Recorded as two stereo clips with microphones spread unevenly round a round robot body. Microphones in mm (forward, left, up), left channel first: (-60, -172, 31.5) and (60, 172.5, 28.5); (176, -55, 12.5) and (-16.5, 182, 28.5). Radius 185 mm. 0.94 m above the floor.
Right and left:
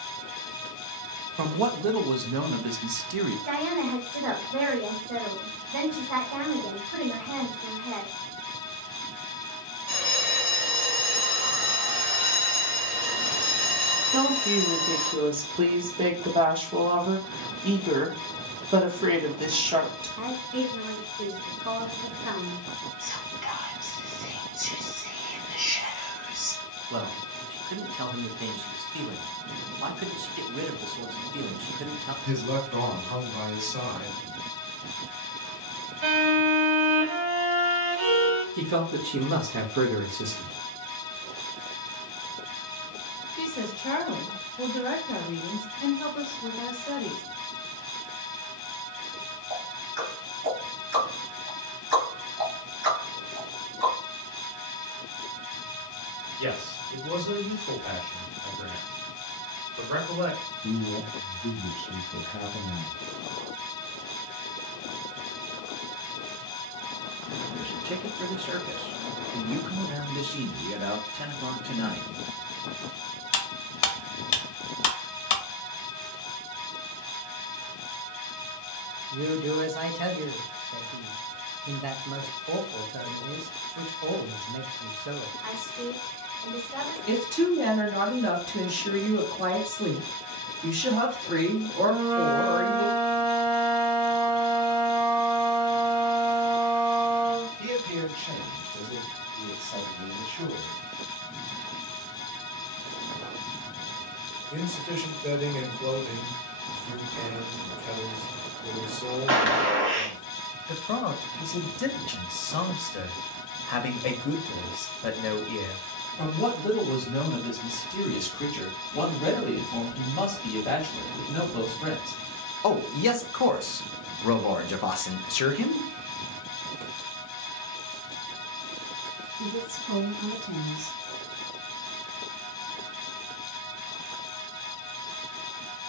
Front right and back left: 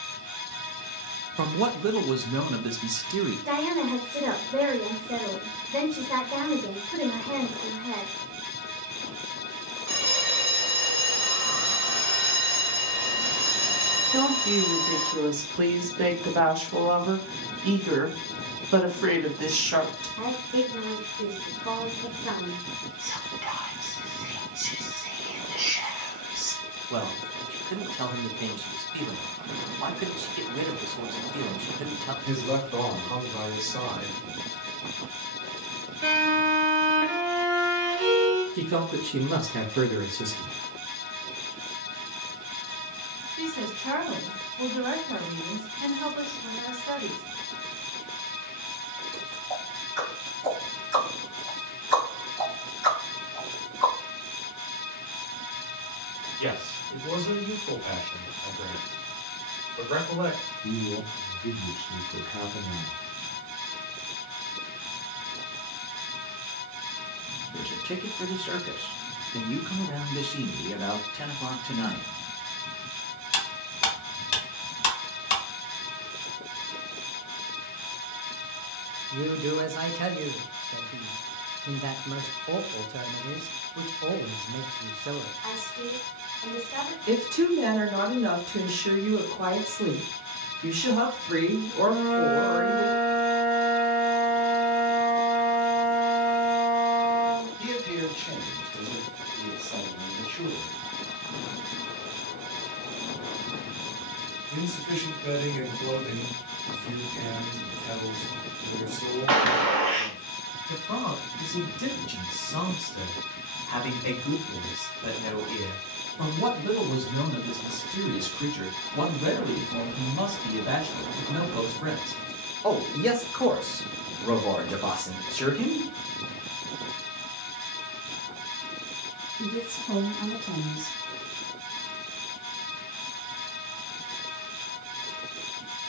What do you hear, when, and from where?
1.4 s a man speaking: 95° left, 0.5 m
3.5 s a woman speaking: 60° left, 1.2 m
9.9 s a bell: 145° left, 1.6 m
14.1 s a woman speaking: 140° left, 0.8 m
20.2 s a woman speaking: 135° left, 1.4 m
23.0 s whispering: 140° left, 1.8 m
26.9 s a man speaking: 125° left, 0.8 m
32.2 s a man speaking: 130° left, 2.5 m
36.0 s a violin: 75° left, 1.0 m
38.5 s a man speaking: 110° left, 1.1 m
43.4 s a woman speaking: 170° left, 1.1 m
49.5 s ticking: 135° left, 2.5 m
56.4 s a man speaking: 125° left, 2 m
60.6 s a man speaking: 40° right, 0.8 m
67.5 s a man speaking: 40° left, 0.7 m
73.3 s cutlery clinking: 70° right, 0.6 m
79.1 s a man speaking: 100° left, 0.7 m
85.4 s a woman speaking: 125° left, 2.5 m
87.1 s a woman speaking: 140° left, 2 m
91.9 s a flute: 135° left, 0.7 m
97.6 s a man speaking: 70° left, 1.7 m
104.5 s a man speaking: 135° left, 1.9 m
109.3 s a gunshot: 130° left, 0.6 m
110.7 s a man speaking: 80° right, 0.6 m
116.2 s a man speaking: 175° right, 1.9 m
122.6 s a man speaking: 135° right, 0.5 m
129.4 s a woman speaking: 40° left, 1.2 m